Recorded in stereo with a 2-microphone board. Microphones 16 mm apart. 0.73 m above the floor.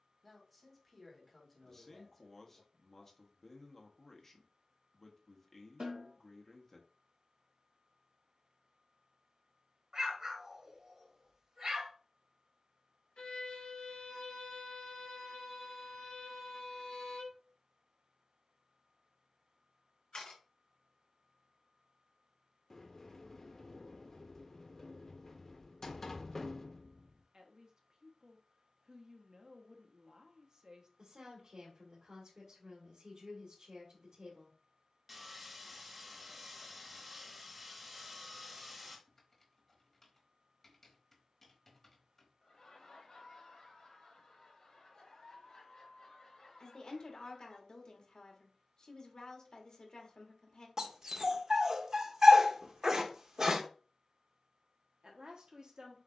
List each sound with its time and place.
0.2 s a man speaking: centre (ahead or behind), 1.7 m
1.6 s a man speaking: 25° left (ahead or behind), 0.9 m
5.8 s a snare drum: 85° right, 1.7 m
9.9 s an explosion: 55° right (ahead or behind), 1.3 m
13.2 s a violin: 85° left, 1.8 m
20.1 s a camera shutter: 75° left (ahead or behind), 3 m
22.7 s a sliding door: 30° left (ahead or behind), 0.8 m
27.3 s a woman speaking: 45° right (ahead or behind), 0.8 m
31.0 s a woman speaking: 75° right (ahead or behind), 1.8 m
35.1 s sawing: 15° right (ahead or behind), 1.1 m
39.1 s typing on a keyboard: 15° left (ahead or behind), 1.3 m
42.4 s laughter: 60° left (ahead or behind), 2.5 m
46.6 s a woman speaking: 60° left (ahead or behind), 1.1 m
50.8 s a dog barking: 40° right (ahead or behind), 0.7 m
55.0 s a woman speaking: 65° right (ahead or behind), 1.1 m